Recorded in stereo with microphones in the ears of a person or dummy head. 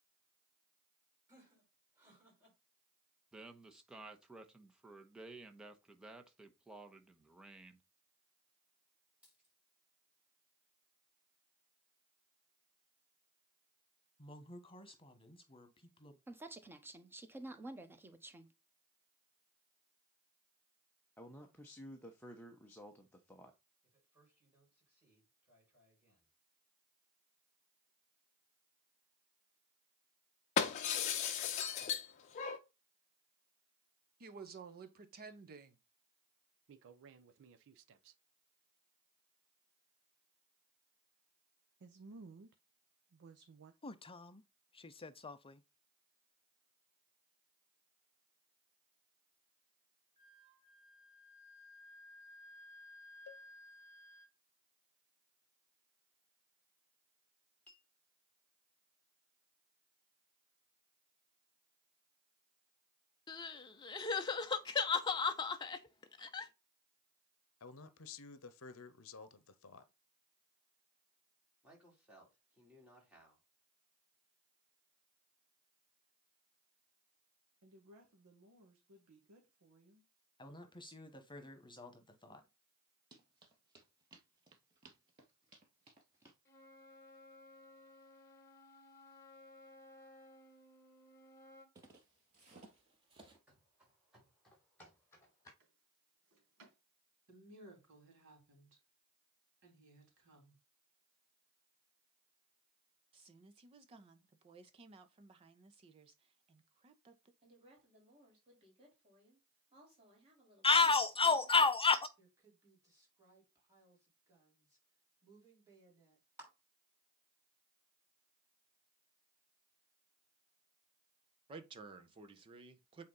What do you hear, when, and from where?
1.3 s laughter: 15° right (ahead or behind), 5.5 m; by 2.6 s 10° right (ahead or behind), 6 m
3.3 s a man speaking: 5° right (ahead or behind), 1.1 m
9.2 s a dropped coin: 5° right (ahead or behind), 4.5 m
14.2 s a woman speaking: 25° left (ahead or behind), 1.2 m
16.3 s a woman speaking: 15° right (ahead or behind), 1.0 m
21.2 s a man speaking: 10° left (ahead or behind), 0.9 m
23.8 s a man speaking: 10° right (ahead or behind), 6.5 m
30.6 s breaking glass: 35° left (ahead or behind), 0.7 m
34.2 s a woman speaking: 50° right (ahead or behind), 1.2 m
36.7 s a man speaking: 65° right (ahead or behind), 0.8 m
41.8 s a woman speaking: 60° right (ahead or behind), 0.8 m
43.8 s a man speaking: 30° left (ahead or behind), 0.5 m
50.2 s a flute: 35° right (ahead or behind), 3.5 m
53.3 s a cowbell: 70° left (ahead or behind), 0.6 m
57.7 s a clink: 10° left (ahead or behind), 3 m
63.3 s crying: 25° left (ahead or behind), 0.7 m
67.6 s a man speaking: 70° left (ahead or behind), 0.9 m
71.6 s a man speaking: 5° right (ahead or behind), 3.5 m
77.6 s a woman speaking: 75° right (ahead or behind), 1.7 m
80.4 s a man speaking: 25° left (ahead or behind), 1.2 m
83.1 s running footsteps: 20° right (ahead or behind), 2.5 m; by 86.3 s 5° right (ahead or behind), 1.5 m
86.5 s a flute: 20° left (ahead or behind), 2 m
91.8 s footsteps: 15° right (ahead or behind), 1.8 m; by 93.4 s 20° right (ahead or behind), 2.5 m
93.5 s running footsteps: 10° right (ahead or behind), 3.5 m; by 95.5 s 20° left (ahead or behind), 3 m
95.6 s a drawer: 65° right (ahead or behind), 3 m
97.3 s a woman speaking: 65° right (ahead or behind), 3.5 m
103.1 s a woman speaking: 30° right (ahead or behind), 1.1 m
107.4 s a woman speaking: 30° right (ahead or behind), 4 m
110.6 s a shout: 25° left (ahead or behind), 0.7 m
112.2 s a woman speaking: 15° right (ahead or behind), 4 m
116.4 s a clap: 10° right (ahead or behind), 6.5 m
121.5 s a man speaking: 30° right (ahead or behind), 1.4 m